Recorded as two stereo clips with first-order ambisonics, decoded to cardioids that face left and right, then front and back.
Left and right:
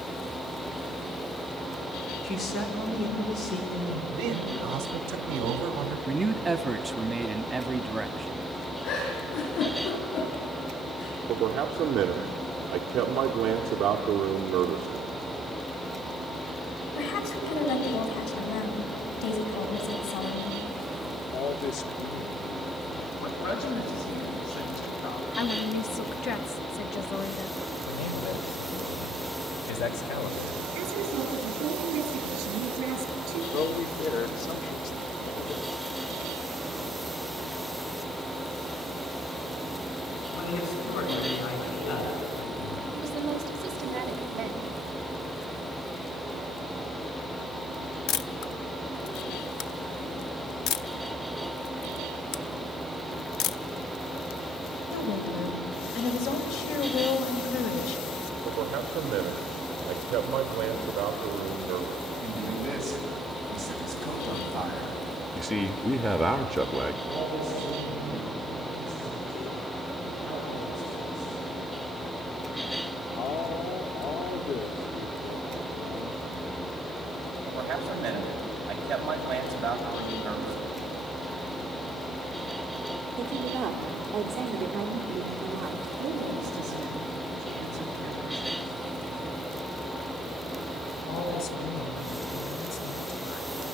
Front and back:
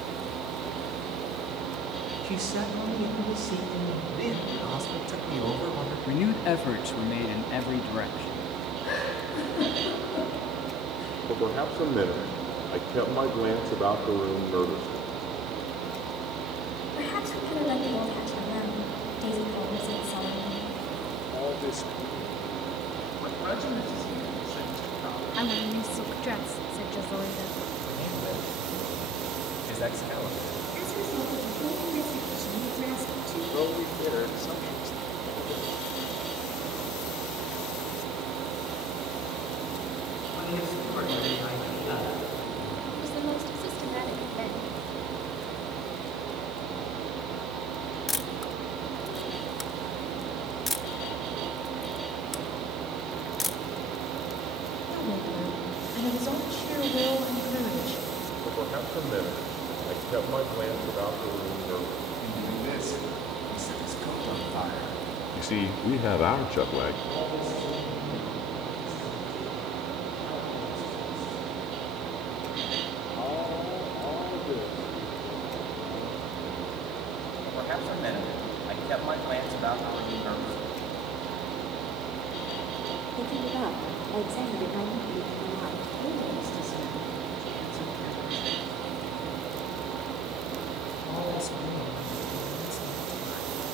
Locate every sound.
2.2 s a man speaking: 150° left, 1.7 m; by 4.0 s 145° left, 2.5 m
4.1 s a man speaking: 125° right, 1.7 m
6.1 s a man speaking: 15° right, 0.8 m
8.8 s a giggle: 50° left, 9 m
11.3 s a man speaking: 135° right, 1.1 m
16.9 s a woman speaking: 65° left, 4 m
21.3 s a man speaking: 70° left, 0.9 m
23.2 s a woman speaking: 120° left, 5 m
25.4 s a woman speaking: 90° left, 0.8 m
27.9 s a man speaking: 105° left, 2.5 m
30.8 s a woman speaking: 125° right, 4.5 m
33.5 s a man speaking: 60° left, 1.1 m
40.3 s a man speaking: 65° left, 7 m
42.9 s a woman speaking: 160° right, 2 m
48.1 s a camera shutter: 90° left, 0.6 m
54.9 s a woman speaking: 110° left, 2.5 m
58.5 s a man speaking: 140° right, 1.9 m
62.2 s a man speaking: 170° left, 5 m
65.3 s a man speaking: straight ahead, 0.6 m
67.0 s a man speaking: 175° left, 8.5 m
73.1 s a man speaking: 65° left, 1.1 m
77.5 s a man speaking: 170° right, 4.5 m
83.2 s a woman speaking: 155° right, 2.0 m
86.0 s a woman speaking: 170° right, 9.5 m
91.1 s a man speaking: 50° left, 3 m